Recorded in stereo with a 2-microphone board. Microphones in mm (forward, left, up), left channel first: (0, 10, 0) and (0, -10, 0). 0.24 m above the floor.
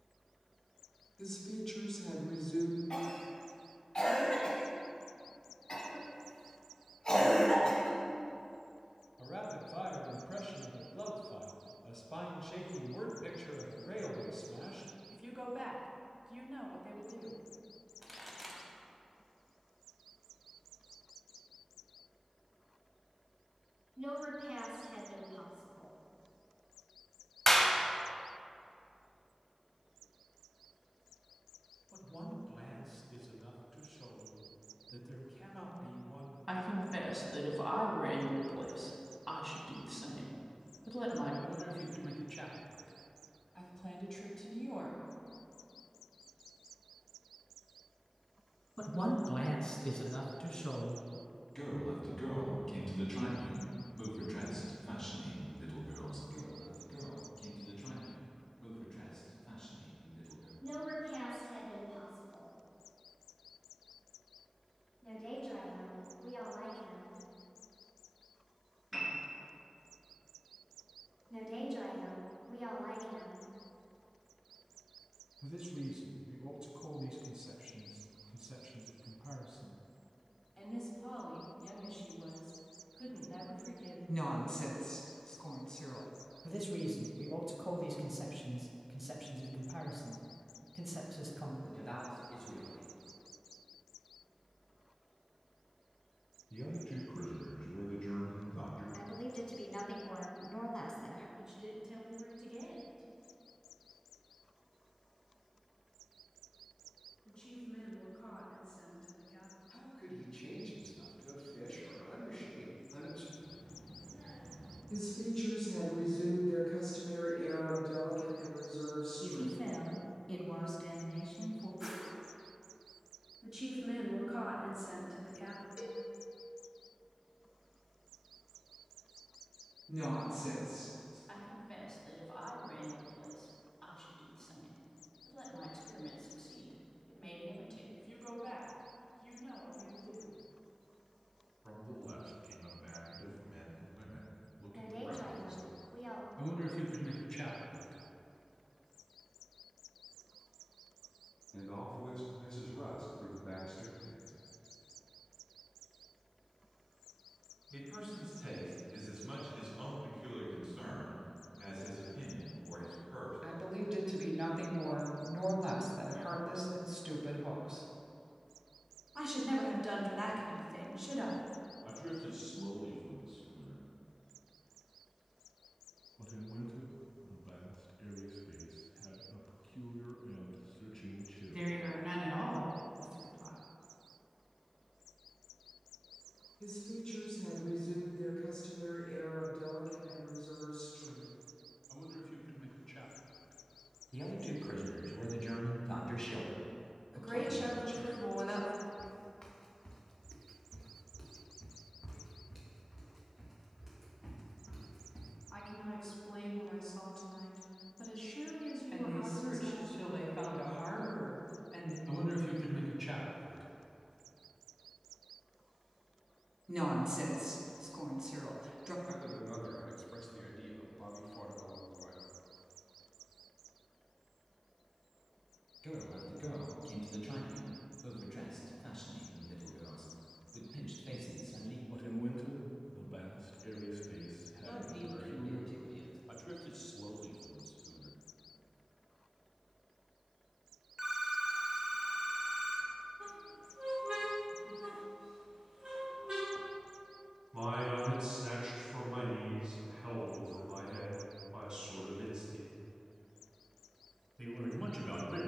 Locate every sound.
1.2 s a woman speaking: 25° left (ahead or behind), 1.0 m
2.9 s a cough: 45° left (ahead or behind), 1.8 m
9.2 s a man speaking: 15° left (ahead or behind), 1.0 m
15.1 s a woman speaking: 30° right (ahead or behind), 1.1 m
18.0 s a pop: 5° right (ahead or behind), 1.2 m
24.0 s a woman speaking: 55° right (ahead or behind), 1.8 m
27.5 s a clap: 15° left (ahead or behind), 0.9 m
31.9 s a man speaking: 5° right (ahead or behind), 1.3 m
36.5 s a woman speaking: centre (ahead or behind), 1.2 m
41.4 s a man speaking: 10° left (ahead or behind), 1.0 m
43.5 s a woman speaking: 25° left (ahead or behind), 1.1 m
48.8 s a man speaking: 50° left (ahead or behind), 1.7 m
51.5 s a man speaking: 25° left (ahead or behind), 2 m
56.3 s a man speaking: 40° left (ahead or behind), 1.7 m
60.6 s a woman speaking: 10° right (ahead or behind), 2 m
65.0 s a woman speaking: 35° left (ahead or behind), 1.5 m
68.9 s a piano: centre (ahead or behind), 1.9 m
71.3 s a woman speaking: 10° right (ahead or behind), 1.8 m
75.4 s a man speaking: 45° right (ahead or behind), 1.5 m
80.6 s a woman speaking: 20° left (ahead or behind), 1.2 m
84.1 s a woman speaking: 40° left (ahead or behind), 1.7 m
86.4 s a man speaking: 10° right (ahead or behind), 1.0 m
91.6 s a man speaking: 30° left (ahead or behind), 1.7 m
96.5 s a man speaking: 55° left (ahead or behind), 1.9 m
98.9 s a woman speaking: 45° left (ahead or behind), 1.7 m
101.4 s a woman speaking: 40° right (ahead or behind), 1.9 m
107.2 s a woman speaking: 65° left (ahead or behind), 2.5 m
109.7 s a man speaking: 35° left (ahead or behind), 2.0 m
113.4 s a child speaking: 55° left (ahead or behind), 2 m
114.9 s a woman speaking: 25° left (ahead or behind), 2.0 m
119.2 s a woman speaking: 35° left (ahead or behind), 1.4 m
121.8 s a whoosh: 20° right (ahead or behind), 0.9 m
123.4 s a woman speaking: 25° right (ahead or behind), 1.1 m
125.8 s a cowbell: 50° right (ahead or behind), 1.3 m
129.9 s a woman speaking: 30° right (ahead or behind), 2.5 m
131.3 s a woman speaking: 35° left (ahead or behind), 1.6 m
138.0 s a woman speaking: 25° left (ahead or behind), 2.5 m
141.6 s a man speaking: 40° right (ahead or behind), 1.8 m
144.7 s a woman speaking: 25° left (ahead or behind), 1.0 m
146.4 s a man speaking: 35° left (ahead or behind), 1.7 m
151.5 s a man speaking: 40° left (ahead or behind), 1.7 m
157.7 s a man speaking: 45° right (ahead or behind), 2 m
163.4 s a woman speaking: 35° right (ahead or behind), 1.3 m
169.2 s a woman speaking: 20° right (ahead or behind), 1.0 m
171.8 s a man speaking: 25° right (ahead or behind), 1.5 m
176.2 s a man speaking: 25° left (ahead or behind), 1.2 m
181.5 s a woman speaking: 50° right (ahead or behind), 2.5 m
186.6 s a woman speaking: 60° left (ahead or behind), 2 m
191.9 s a man speaking: 20° left (ahead or behind), 1.2 m
194.1 s a man speaking: 35° left (ahead or behind), 1.3 m
197.1 s a woman speaking: 5° right (ahead or behind), 1.6 m
199.0 s footsteps: 65° left (ahead or behind), 1.1 m; by 205.3 s 15° right (ahead or behind), 3.5 m
205.5 s a woman speaking: 25° left (ahead or behind), 1.8 m
208.9 s a woman speaking: 30° left (ahead or behind), 1.6 m
212.1 s a man speaking: 5° right (ahead or behind), 1.6 m
216.7 s a woman speaking: 35° right (ahead or behind), 1.4 m
219.1 s a man speaking: 20° left (ahead or behind), 1.3 m
225.8 s a man speaking: 25° left (ahead or behind), 1.5 m
231.9 s a man speaking: 25° left (ahead or behind), 1.1 m
234.6 s a man speaking: 10° left (ahead or behind), 2.0 m
236.3 s a man speaking: 15° left (ahead or behind), 0.9 m
241.0 s a phone ringing: 35° right (ahead or behind), 0.8 m
243.2 s a squeak: 50° right (ahead or behind), 1.7 m
247.5 s a man speaking: 55° right (ahead or behind), 2 m
254.4 s a man speaking: 25° left (ahead or behind), 1.5 m